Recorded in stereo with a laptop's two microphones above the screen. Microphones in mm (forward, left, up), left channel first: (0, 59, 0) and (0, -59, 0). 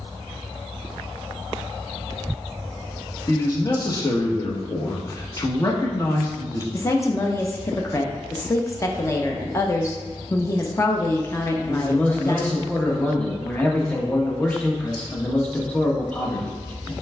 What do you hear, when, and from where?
3.3 s a man speaking: 30° left (ahead or behind), 1.0 m
6.7 s a woman speaking: 25° left (ahead or behind), 0.6 m
11.7 s a man speaking: 15° left (ahead or behind), 1.0 m